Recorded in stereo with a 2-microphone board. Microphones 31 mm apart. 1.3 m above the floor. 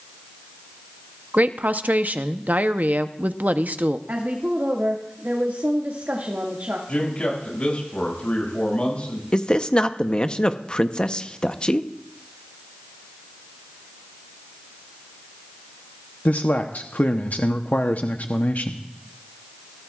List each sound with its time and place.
1.3 s a woman speaking: 65° right (ahead or behind), 0.8 m
4.1 s a woman speaking: 80° right, 2 m
6.9 s a man speaking: 40° left (ahead or behind), 6 m
9.3 s a man speaking: 30° left (ahead or behind), 0.8 m
16.2 s a man speaking: 60° left (ahead or behind), 0.8 m